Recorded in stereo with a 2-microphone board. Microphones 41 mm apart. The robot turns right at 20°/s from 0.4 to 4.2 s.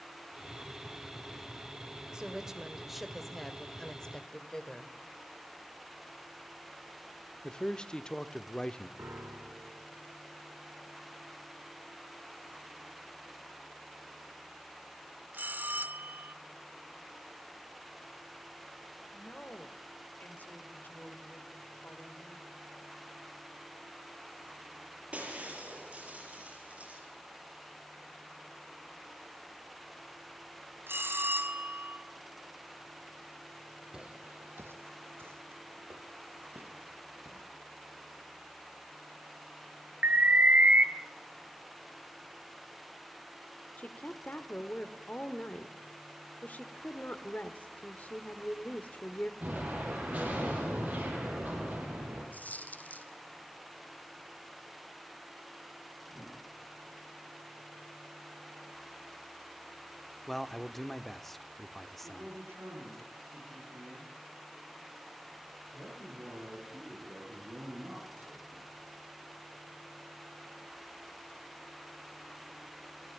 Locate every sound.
2.1 s a woman speaking: 20° right, 2 m; by 5.0 s 20° left, 2 m
7.4 s a man speaking: 25° left (ahead or behind), 0.9 m
9.0 s a piano: 65° right (ahead or behind), 2 m
15.3 s a bell: 50° right (ahead or behind), 0.6 m
19.1 s a woman speaking: 50° left (ahead or behind), 2.0 m
25.1 s breaking glass: 35° right (ahead or behind), 8 m
30.9 s a bell: 75° right (ahead or behind), 4 m
33.9 s footsteps: 20° right (ahead or behind), 0.9 m; by 37.4 s 60° right (ahead or behind), 4.5 m
40.0 s an alarm: 40° right (ahead or behind), 1.6 m
43.8 s a woman speaking: 45° left (ahead or behind), 1.2 m
49.4 s an explosion: 45° right (ahead or behind), 8.5 m
52.3 s a dropped coin: 40° left (ahead or behind), 1.4 m
56.1 s a whoosh: 20° left (ahead or behind), 3.5 m
60.3 s a man speaking: 5° left (ahead or behind), 0.9 m
62.0 s a man speaking: 75° right (ahead or behind), 8.5 m
65.7 s a man speaking: 55° right (ahead or behind), 7 m